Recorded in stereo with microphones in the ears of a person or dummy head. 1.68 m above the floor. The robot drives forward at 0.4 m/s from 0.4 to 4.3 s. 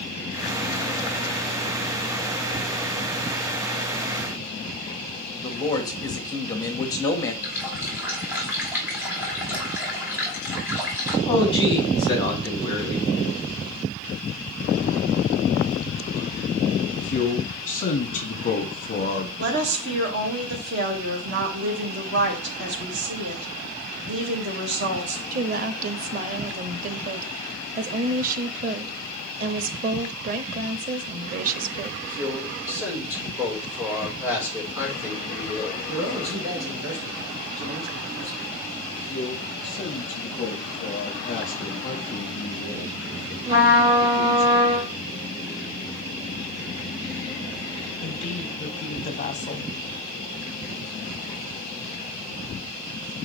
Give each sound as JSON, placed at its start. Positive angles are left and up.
{"t": 5.4, "sound": "a man speaking", "side_deg": 15, "distance_m": 2.0}
{"t": 7.4, "sound": "a running tap", "side_deg": -10, "distance_m": 3.0}
{"t": 11.3, "sound": "a man speaking", "side_deg": 25, "distance_m": 4.5}
{"t": 16.9, "sound": "a man speaking", "side_deg": 45, "distance_m": 1.6}
{"t": 19.4, "sound": "a woman speaking", "side_deg": -70, "distance_m": 3.0}
{"t": 25.3, "sound": "a woman speaking", "side_deg": -45, "distance_m": 1.0}
{"t": 32.0, "sound": "a man speaking", "side_deg": -10, "distance_m": 6.0}
{"t": 35.9, "sound": "a man speaking", "side_deg": -20, "distance_m": 6.0}
{"t": 38.9, "sound": "a man speaking", "side_deg": 40, "distance_m": 4.0}
{"t": 43.4, "sound": "a trumpet", "side_deg": -30, "distance_m": 5.0}
{"t": 48.0, "sound": "a woman speaking", "side_deg": 40, "distance_m": 1.2}